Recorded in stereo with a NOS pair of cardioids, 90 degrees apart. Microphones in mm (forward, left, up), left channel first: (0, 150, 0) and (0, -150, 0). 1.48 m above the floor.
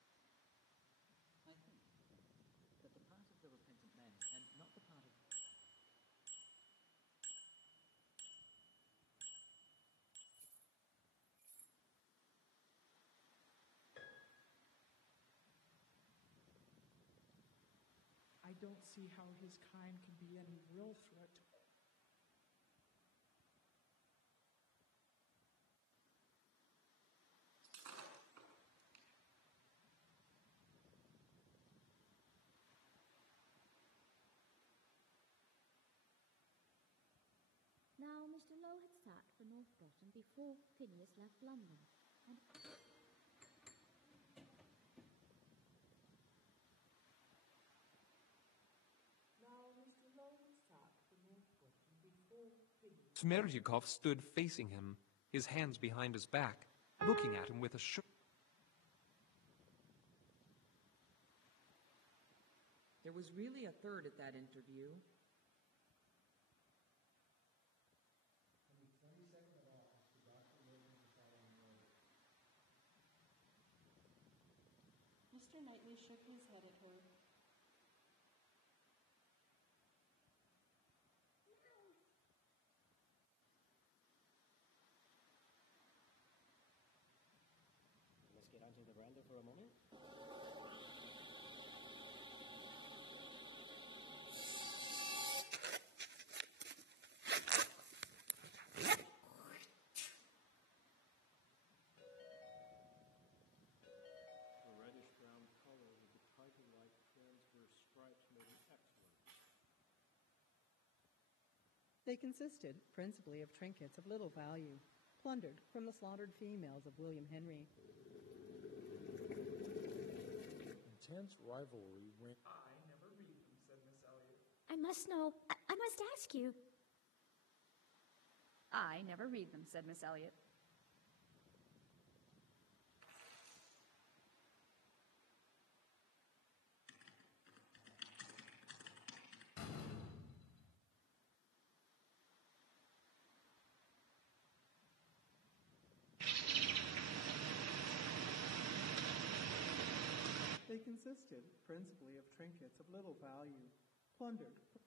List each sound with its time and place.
1.4 s a man speaking: 15° right, 4 m; by 5.2 s 5° left, 2 m
4.2 s a bicycle bell: 35° right, 7 m
10.3 s keys jangling: 30° right, 1.7 m
14.0 s a piano: 40° left, 6 m
18.4 s a woman speaking: 45° left, 2.0 m
21.5 s a cowbell: 20° left, 6.5 m
27.6 s breaking glass: 65° right, 7 m
38.0 s a woman speaking: 40° right, 0.8 m
42.5 s a bell: straight ahead, 2.5 m
49.4 s a woman speaking: 10° right, 6.5 m
53.2 s a man speaking: 70° left, 0.5 m
57.0 s a piano: 55° right, 1.8 m
63.0 s a woman speaking: 40° right, 1.4 m
68.7 s a man speaking: 35° right, 7 m
75.3 s a woman speaking: 20° right, 4 m
81.5 s a child speaking: 30° left, 4 m
88.3 s a man speaking: 25° left, 2 m
89.9 s sawing: 15° right, 3 m
95.5 s a zipper: 35° right, 0.8 m
99.2 s throat clearing: 60° left, 3 m
102.0 s a ringtone: 50° left, 8.5 m
104.6 s a man speaking: 70° left, 2 m
108.4 s keys jangling: 65° right, 9.5 m
112.1 s a woman speaking: 30° left, 0.7 m
117.8 s boiling: 35° left, 3 m
120.8 s a man speaking: 15° left, 1.1 m
122.5 s a woman speaking: 50° left, 8 m
124.7 s a woman speaking: 65° left, 0.9 m
128.7 s a woman speaking: 55° right, 0.7 m
133.0 s a dropped coin: 55° right, 9.5 m
136.9 s writing: 40° left, 6 m
139.6 s a door slam: 65° left, 7.5 m
146.2 s a bird: 60° right, 1.4 m
150.7 s a woman speaking: 10° left, 3 m